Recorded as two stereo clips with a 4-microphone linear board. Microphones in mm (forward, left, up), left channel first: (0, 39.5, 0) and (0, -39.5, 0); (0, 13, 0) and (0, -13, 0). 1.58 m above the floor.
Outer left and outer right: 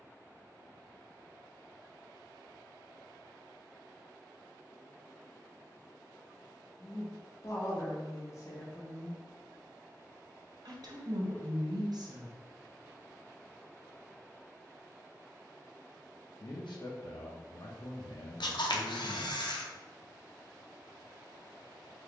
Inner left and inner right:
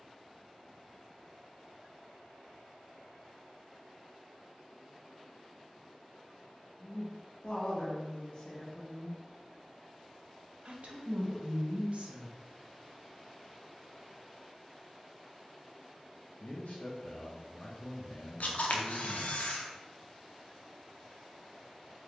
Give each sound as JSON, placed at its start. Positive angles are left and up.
{"t": 6.8, "sound": "a woman speaking", "side_deg": 40, "distance_m": 0.8}
{"t": 10.7, "sound": "a woman speaking", "side_deg": -60, "distance_m": 0.7}
{"t": 16.4, "sound": "a man speaking", "side_deg": 80, "distance_m": 0.5}
{"t": 18.4, "sound": "a camera shutter", "side_deg": 75, "distance_m": 0.5}